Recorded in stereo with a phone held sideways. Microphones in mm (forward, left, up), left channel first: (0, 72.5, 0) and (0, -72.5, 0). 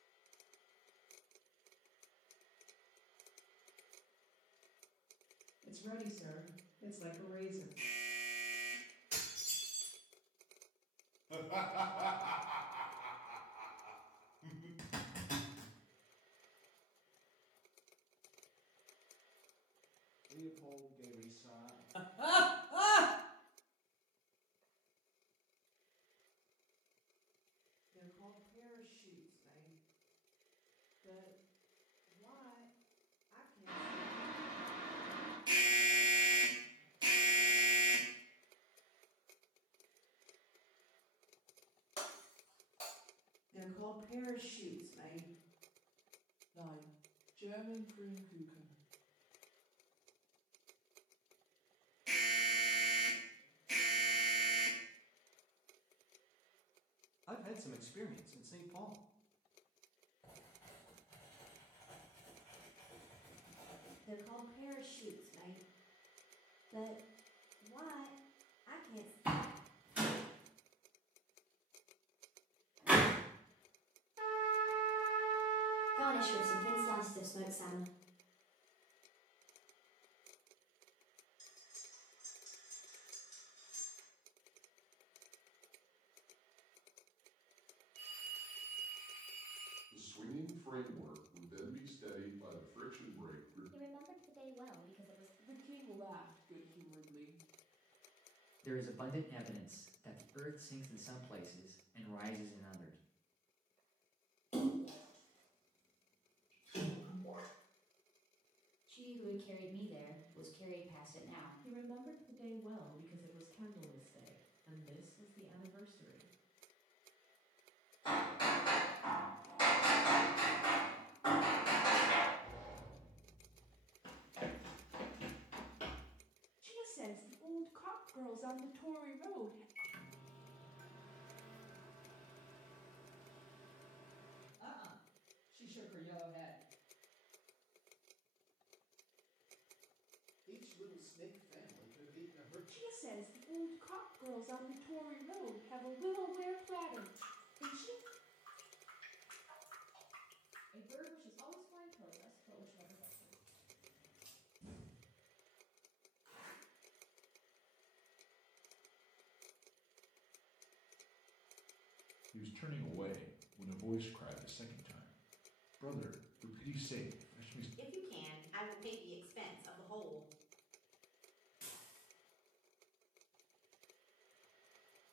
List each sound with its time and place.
5.6 s a woman speaking: 45° left (ahead or behind), 1.8 m
7.8 s an alarm: 50° right (ahead or behind), 0.7 m
9.1 s dishes clattering: 55° left (ahead or behind), 1.9 m
11.3 s laughter: 55° left (ahead or behind), 1.1 m
14.8 s a zipper: 60° left (ahead or behind), 0.7 m
20.3 s a man speaking: 15° left (ahead or behind), 0.6 m
21.9 s a scream: 40° left (ahead or behind), 0.7 m
27.9 s a woman speaking: 35° left (ahead or behind), 1.5 m
33.7 s boiling: 65° left (ahead or behind), 1.0 m
35.5 s an alarm: 30° right (ahead or behind), 0.5 m
42.0 s breaking glass: 50° left (ahead or behind), 1.4 m
43.5 s a woman speaking: 70° left (ahead or behind), 1.5 m
46.5 s a woman speaking: 65° left (ahead or behind), 1.6 m
52.1 s an alarm: centre (ahead or behind), 0.6 m
57.3 s a man speaking: 15° left (ahead or behind), 0.5 m
60.2 s writing: 30° left (ahead or behind), 2.0 m
64.0 s a woman speaking: 30° left (ahead or behind), 0.9 m
69.2 s a door slam: 10° right (ahead or behind), 1.2 m
74.2 s a trumpet: 30° right (ahead or behind), 0.8 m
76.0 s a woman speaking: 40° left (ahead or behind), 1.5 m
81.4 s cutlery clinking: 55° left (ahead or behind), 1.3 m
88.0 s a phone ringing: 5° left (ahead or behind), 1.3 m
89.9 s a man speaking: 30° right (ahead or behind), 1.4 m
93.7 s a woman speaking: 5° right (ahead or behind), 0.7 m
95.4 s a woman speaking: 20° right (ahead or behind), 0.6 m
98.6 s a man speaking: 15° left (ahead or behind), 0.8 m
104.5 s a splash: 50° left (ahead or behind), 1.0 m
108.9 s a woman speaking: 35° left (ahead or behind), 1.2 m
111.6 s a woman speaking: 5° right (ahead or behind), 0.9 m
118.0 s hammering: 35° left (ahead or behind), 1.1 m
122.4 s a sliding door: 60° left (ahead or behind), 1.0 m
124.0 s running footsteps: 35° left (ahead or behind), 1.4 m; by 126.2 s 65° left (ahead or behind), 2.5 m
126.6 s a woman speaking: 10° left (ahead or behind), 0.6 m
129.8 s a microwave: 60° left (ahead or behind), 0.5 m
134.6 s a woman speaking: 60° left (ahead or behind), 2.0 m
140.5 s a man speaking: 60° left (ahead or behind), 1.7 m
142.7 s a woman speaking: 15° left (ahead or behind), 1.3 m
147.0 s a running tap: 35° left (ahead or behind), 0.9 m
150.7 s a woman speaking: 30° right (ahead or behind), 1.7 m
152.8 s keys jangling: 5° right (ahead or behind), 0.6 m
154.6 s an explosion: 45° right (ahead or behind), 0.7 m
156.2 s a zipper: 30° right (ahead or behind), 1.7 m
162.3 s a man speaking: 35° left (ahead or behind), 0.6 m
167.8 s a woman speaking: 65° left (ahead or behind), 1.5 m
171.6 s dishes clattering: 85° left, 0.9 m